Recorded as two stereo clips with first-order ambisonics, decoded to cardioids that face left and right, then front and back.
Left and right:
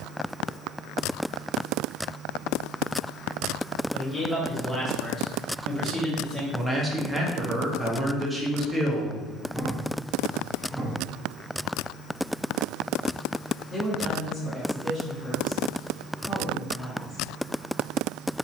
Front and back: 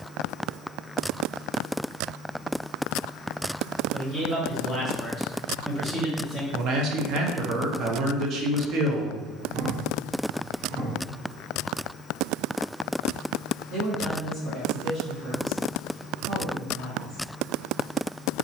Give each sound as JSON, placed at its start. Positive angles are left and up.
{"t": 3.9, "sound": "a man speaking", "azimuth_deg": 165, "distance_m": 0.9}
{"t": 6.5, "sound": "a man speaking", "azimuth_deg": -170, "distance_m": 0.6}
{"t": 9.5, "sound": "a crack", "azimuth_deg": 175, "distance_m": 1.7}
{"t": 13.7, "sound": "a woman speaking", "azimuth_deg": 145, "distance_m": 1.2}